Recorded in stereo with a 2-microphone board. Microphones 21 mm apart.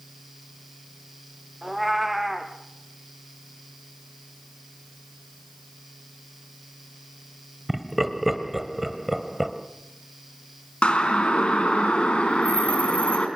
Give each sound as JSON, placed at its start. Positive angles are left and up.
{"t": 1.6, "sound": "a cat meowing", "side_deg": -5, "distance_m": 2.5}
{"t": 7.7, "sound": "laughter", "side_deg": -10, "distance_m": 1.4}
{"t": 10.8, "sound": "a siren", "side_deg": 60, "distance_m": 4.0}